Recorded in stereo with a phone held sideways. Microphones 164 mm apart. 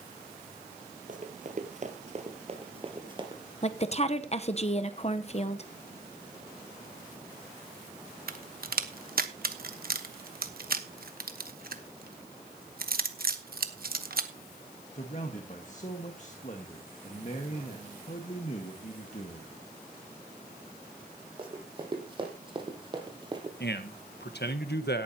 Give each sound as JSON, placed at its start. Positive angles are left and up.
{"t": 1.1, "sound": "running footsteps", "side_deg": -55, "distance_m": 2.0}
{"t": 3.6, "sound": "a woman speaking", "side_deg": 40, "distance_m": 0.9}
{"t": 8.3, "sound": "a crack", "side_deg": -65, "distance_m": 1.2}
{"t": 14.9, "sound": "a man speaking", "side_deg": 50, "distance_m": 1.5}
{"t": 21.4, "sound": "running footsteps", "side_deg": -30, "distance_m": 4.0}
{"t": 23.6, "sound": "a man speaking", "side_deg": 85, "distance_m": 1.3}